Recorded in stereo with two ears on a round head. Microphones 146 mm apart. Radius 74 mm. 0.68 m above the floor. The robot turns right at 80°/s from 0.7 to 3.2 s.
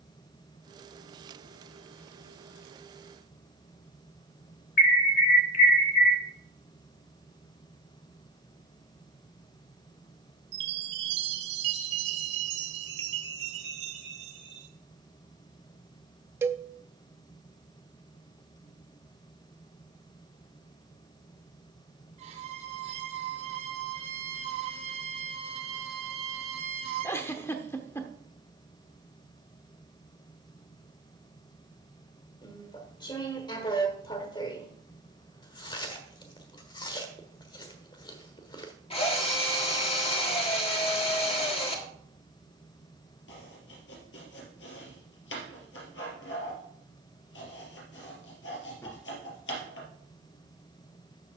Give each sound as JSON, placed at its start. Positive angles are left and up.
{"t": 4.8, "sound": "an alarm", "side_deg": 50, "distance_m": 1.9}
{"t": 10.5, "sound": "a chime", "side_deg": -80, "distance_m": 1.5}
{"t": 16.4, "sound": "a cowbell", "side_deg": -15, "distance_m": 0.5}
{"t": 22.2, "sound": "a violin", "side_deg": -40, "distance_m": 2.5}
{"t": 27.0, "sound": "a giggle", "side_deg": 15, "distance_m": 0.9}
{"t": 32.4, "sound": "chewing", "side_deg": 25, "distance_m": 1.2}
{"t": 38.9, "sound": "a drill", "side_deg": 35, "distance_m": 1.7}
{"t": 43.3, "sound": "chopping", "side_deg": 85, "distance_m": 3.5}
{"t": 48.8, "sound": "a gunshot", "side_deg": 20, "distance_m": 0.6}